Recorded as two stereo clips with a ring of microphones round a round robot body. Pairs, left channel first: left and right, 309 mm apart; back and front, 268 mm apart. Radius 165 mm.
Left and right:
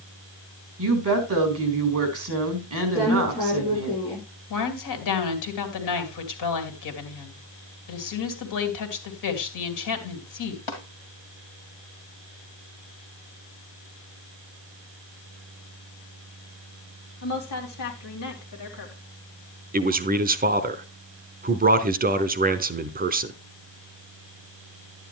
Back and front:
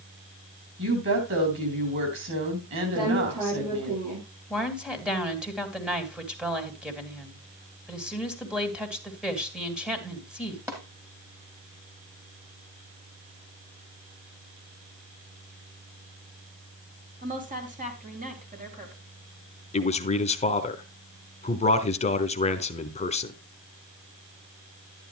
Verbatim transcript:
You bet they'll give you work soon, and Then enough, cried said an Mew. opinion. Warren sat down and took out the knife which Bella had given him, but as soon as the blade touched the fish, the enchantment ceased. A most satisfactory knife for their purpose. It was Rita's father, who brought his daughter's ransom in person.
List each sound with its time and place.
0.8 s a woman speaking: 45° right, 4 m
2.9 s a woman speaking: 15° left, 7.5 m
4.5 s a woman speaking: 85° left, 3 m
10.7 s tapping: 80° left, 3 m
17.2 s a woman speaking: 60° left, 4 m
19.7 s a man speaking: 130° right, 1.1 m